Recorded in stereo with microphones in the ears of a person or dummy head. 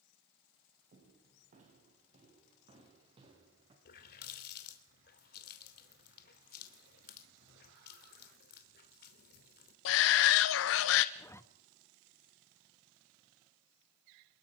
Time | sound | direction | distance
0.9 | footsteps | 45° right (ahead or behind) | 7 m
3.9 | a running tap | 50° left (ahead or behind) | 2.5 m
9.8 | a shout | 70° left (ahead or behind) | 0.7 m
11.2 | a zipper | 15° left (ahead or behind) | 1.3 m